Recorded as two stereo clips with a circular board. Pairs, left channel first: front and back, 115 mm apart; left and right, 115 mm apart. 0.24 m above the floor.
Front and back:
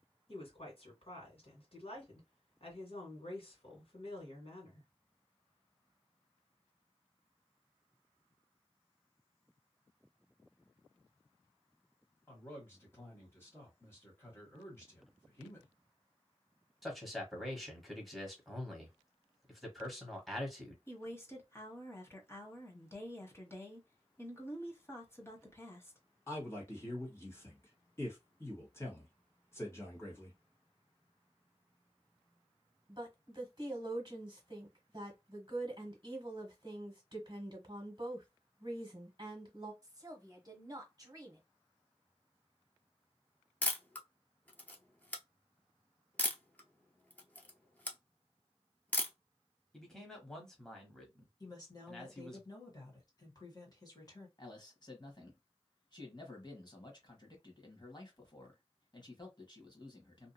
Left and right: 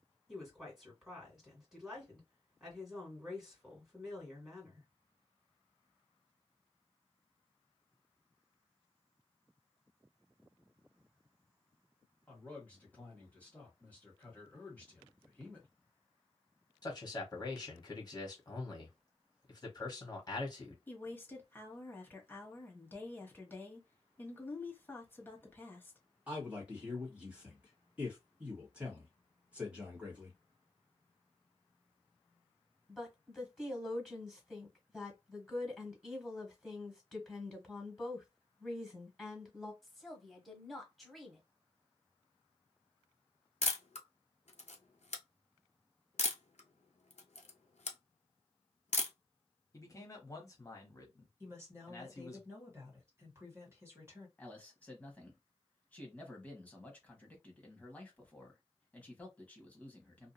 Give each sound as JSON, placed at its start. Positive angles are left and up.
{"t": 0.3, "sound": "a woman speaking", "azimuth_deg": -5, "distance_m": 2.0}
{"t": 12.3, "sound": "a man speaking", "azimuth_deg": 35, "distance_m": 1.6}
{"t": 16.8, "sound": "a man speaking", "azimuth_deg": 90, "distance_m": 1.4}
{"t": 20.9, "sound": "a woman speaking", "azimuth_deg": 40, "distance_m": 1.1}
{"t": 26.3, "sound": "a man speaking", "azimuth_deg": -25, "distance_m": 1.4}
{"t": 32.9, "sound": "a woman speaking", "azimuth_deg": 170, "distance_m": 1.3}
{"t": 39.8, "sound": "a woman speaking", "azimuth_deg": 180, "distance_m": 1.2}
{"t": 43.6, "sound": "a camera shutter", "azimuth_deg": 80, "distance_m": 0.7}
{"t": 49.7, "sound": "a man speaking", "azimuth_deg": 80, "distance_m": 1.0}
{"t": 51.4, "sound": "a woman speaking", "azimuth_deg": -35, "distance_m": 1.6}
{"t": 54.4, "sound": "a man speaking", "azimuth_deg": 20, "distance_m": 1.2}